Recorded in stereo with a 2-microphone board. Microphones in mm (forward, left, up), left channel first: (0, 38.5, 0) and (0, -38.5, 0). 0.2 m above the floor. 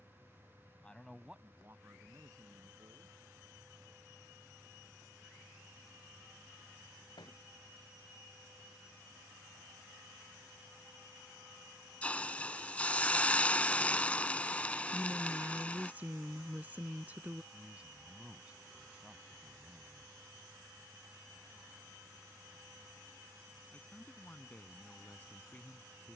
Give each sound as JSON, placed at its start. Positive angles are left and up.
{"t": 0.8, "sound": "a man speaking", "side_deg": 20}
{"t": 7.2, "sound": "a thud", "side_deg": 80}
{"t": 12.0, "sound": "a hiss", "side_deg": 20}
{"t": 14.9, "sound": "a woman speaking", "side_deg": -20}
{"t": 17.5, "sound": "a man speaking", "side_deg": -20}
{"t": 23.7, "sound": "a man speaking", "side_deg": 20}